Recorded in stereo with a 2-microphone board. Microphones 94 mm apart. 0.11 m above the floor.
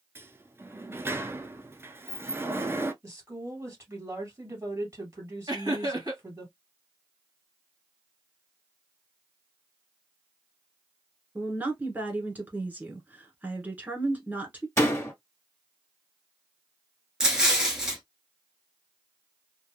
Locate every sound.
0.1 s a sliding door: 25° right (ahead or behind), 0.6 m
3.0 s a woman speaking: 35° right (ahead or behind), 2.5 m
5.5 s laughter: 50° right (ahead or behind), 2 m
11.3 s a woman speaking: 20° right (ahead or behind), 1.3 m
14.8 s a door slam: 30° left (ahead or behind), 1.0 m
17.2 s an explosion: 5° right (ahead or behind), 1.2 m